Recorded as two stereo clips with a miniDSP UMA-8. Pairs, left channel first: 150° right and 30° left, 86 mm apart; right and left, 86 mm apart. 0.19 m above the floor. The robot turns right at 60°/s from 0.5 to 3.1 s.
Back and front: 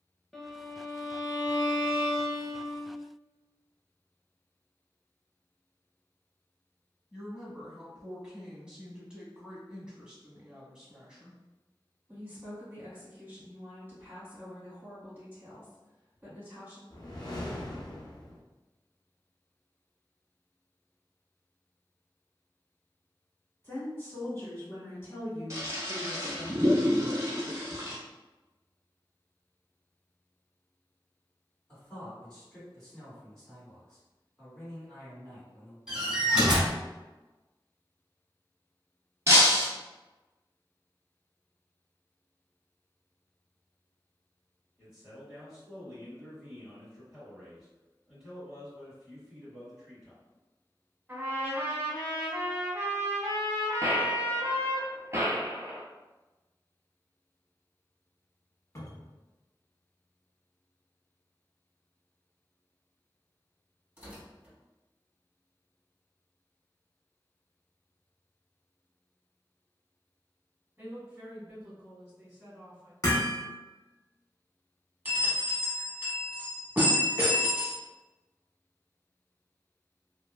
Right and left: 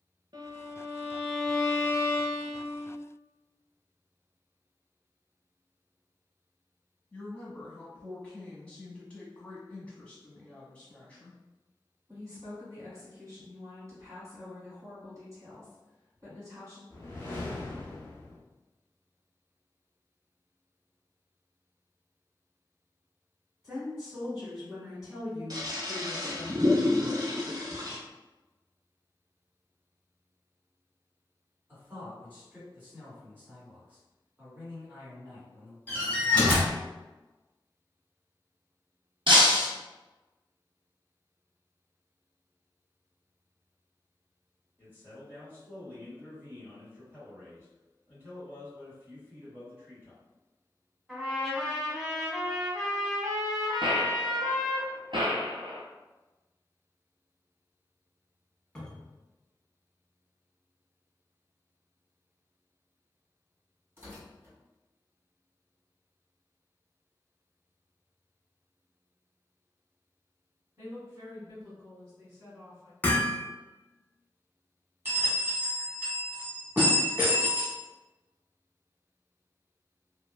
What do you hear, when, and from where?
0.3 s a violin: 125° left, 0.5 m; by 3.0 s 85° right, 0.5 m
7.1 s a woman speaking: 40° right, 1.0 m
12.1 s a woman speaking: 85° left, 1.6 m
16.9 s a whoosh: 145° right, 0.8 m
23.6 s a woman speaking: 170° left, 1.9 m
25.5 s a toilet flushing: 75° left, 0.6 m
31.7 s a man speaking: 140° left, 1.9 m
35.9 s a door slam: 45° right, 1.2 m
39.3 s breaking glass: 90° left, 1.3 m
44.8 s a man speaking: 105° left, 1.7 m
51.1 s a trumpet: 10° left, 0.9 m
53.8 s a gunshot: 90° left, 0.7 m
58.8 s a cupboard door: 165° right, 0.6 m
64.0 s tearing paper: 80° left, 1.8 m
70.8 s a woman speaking: 65° left, 1.6 m
73.0 s hammering: 150° right, 0.7 m
75.0 s a bell: 65° left, 1.0 m